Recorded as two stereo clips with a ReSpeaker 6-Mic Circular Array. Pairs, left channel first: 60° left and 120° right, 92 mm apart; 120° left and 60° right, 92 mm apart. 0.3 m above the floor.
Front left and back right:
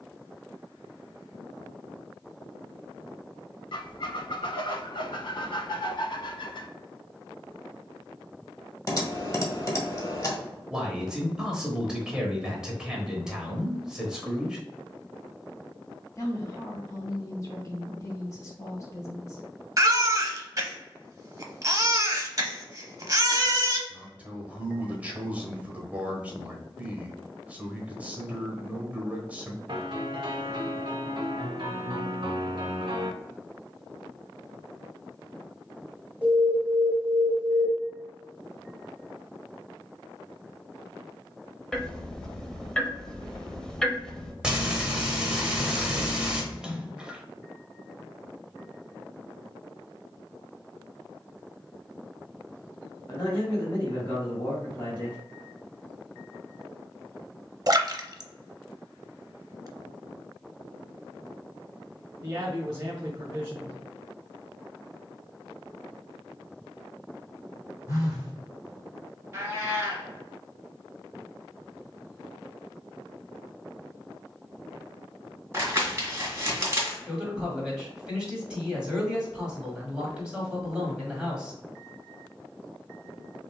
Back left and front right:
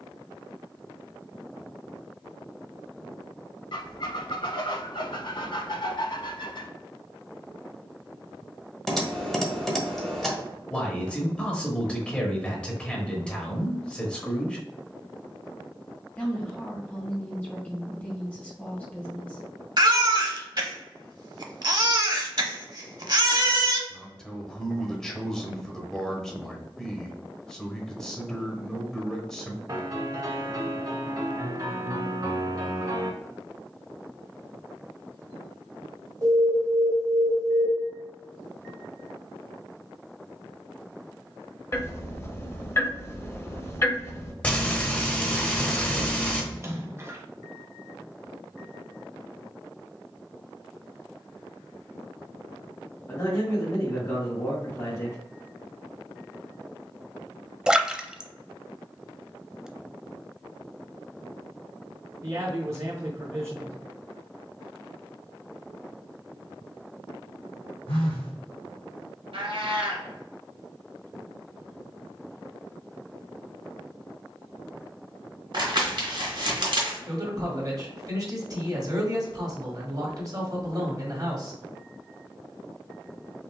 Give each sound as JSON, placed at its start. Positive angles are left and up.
{"t": 3.7, "sound": "a squeak", "azimuth_deg": 90, "distance_m": 0.6}
{"t": 8.9, "sound": "typing on a keyboard", "azimuth_deg": 35, "distance_m": 1.4}
{"t": 10.7, "sound": "a man speaking", "azimuth_deg": 175, "distance_m": 0.9}
{"t": 16.1, "sound": "a woman speaking", "azimuth_deg": 55, "distance_m": 1.7}
{"t": 19.8, "sound": "a baby crying", "azimuth_deg": -80, "distance_m": 0.8}
{"t": 23.9, "sound": "a man speaking", "azimuth_deg": -165, "distance_m": 1.1}
{"t": 29.7, "sound": "a piano", "azimuth_deg": -100, "distance_m": 0.9}
{"t": 36.2, "sound": "an alarm", "azimuth_deg": -50, "distance_m": 1.1}
{"t": 41.7, "sound": "ticking", "azimuth_deg": 135, "distance_m": 0.7}
{"t": 44.4, "sound": "frying", "azimuth_deg": 175, "distance_m": 1.1}
{"t": 46.5, "sound": "a splash", "azimuth_deg": -50, "distance_m": 0.7}
{"t": 53.1, "sound": "a man speaking", "azimuth_deg": 105, "distance_m": 1.8}
{"t": 57.7, "sound": "a splash", "azimuth_deg": -140, "distance_m": 0.6}
{"t": 62.2, "sound": "a man speaking", "azimuth_deg": -80, "distance_m": 1.6}
{"t": 67.9, "sound": "a phone buzzing", "azimuth_deg": 115, "distance_m": 1.9}
{"t": 69.3, "sound": "a cat meowing", "azimuth_deg": -60, "distance_m": 1.7}
{"t": 75.5, "sound": "crumpling", "azimuth_deg": -60, "distance_m": 1.8}
{"t": 77.1, "sound": "a man speaking", "azimuth_deg": -45, "distance_m": 2.0}